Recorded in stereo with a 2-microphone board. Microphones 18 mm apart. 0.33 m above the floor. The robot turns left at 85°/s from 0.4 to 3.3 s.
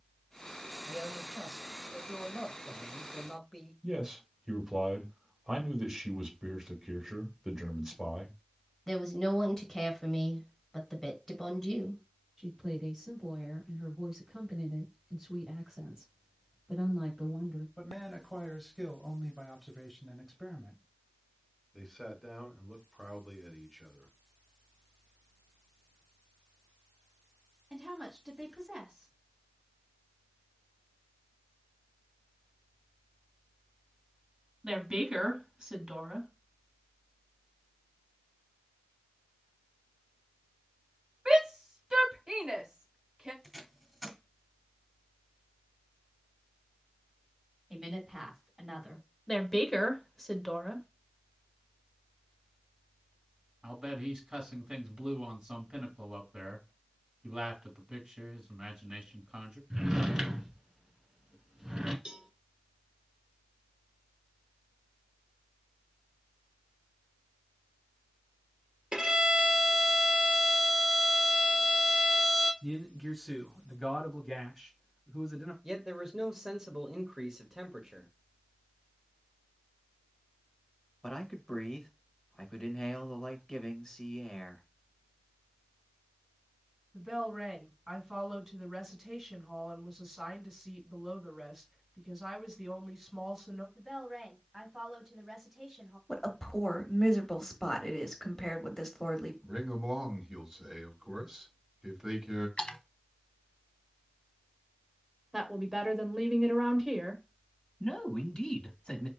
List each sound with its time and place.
0.9 s a man speaking: 130° right, 1.1 m; by 3.7 s 25° left, 1.1 m
3.8 s a man speaking: 30° right (ahead or behind), 1.6 m
8.9 s a woman speaking: 20° left (ahead or behind), 1.8 m
12.4 s a woman speaking: 30° right (ahead or behind), 2 m
17.8 s a man speaking: 5° left (ahead or behind), 1.9 m
21.7 s a man speaking: 10° left (ahead or behind), 1.6 m
27.7 s a woman speaking: 30° right (ahead or behind), 2.5 m
34.6 s a woman speaking: 50° right (ahead or behind), 2.5 m
41.2 s a shout: 45° right (ahead or behind), 1.8 m
43.4 s tape being pulled: 5° right (ahead or behind), 1.5 m
47.7 s a woman speaking: 25° right (ahead or behind), 2.5 m
49.3 s a woman speaking: 10° left (ahead or behind), 0.8 m
53.6 s a man speaking: 45° right (ahead or behind), 2.5 m
59.7 s a drawer: 35° right (ahead or behind), 1.4 m
62.0 s a cowbell: 50° right (ahead or behind), 1.0 m
68.9 s a violin: 50° right (ahead or behind), 2 m
72.6 s a man speaking: 5° right (ahead or behind), 2 m
75.6 s a man speaking: 20° right (ahead or behind), 0.9 m
81.0 s a man speaking: 35° left (ahead or behind), 1.0 m
86.9 s a woman speaking: 15° right (ahead or behind), 3 m
93.8 s a woman speaking: 10° right (ahead or behind), 2.5 m
96.1 s a woman speaking: 20° left (ahead or behind), 1.4 m
99.4 s a man speaking: 30° right (ahead or behind), 2.5 m
102.6 s a splash: 75° left (ahead or behind), 0.5 m
105.3 s a woman speaking: 25° right (ahead or behind), 1.2 m
107.8 s a man speaking: 50° left (ahead or behind), 1.6 m